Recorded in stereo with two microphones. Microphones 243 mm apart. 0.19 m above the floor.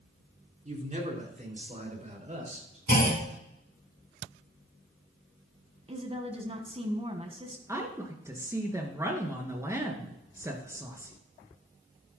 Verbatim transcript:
You've never let things slide about us. Isabella does not seem more my sister. I'd like to see them running on the land, said the saucy.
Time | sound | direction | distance
0.7 | a man speaking | 30° right (ahead or behind) | 2.5 m
2.9 | a clunk | 35° left (ahead or behind) | 1.6 m
5.9 | a woman speaking | 25° right (ahead or behind) | 1.4 m
7.7 | a woman speaking | 10° right (ahead or behind) | 2.5 m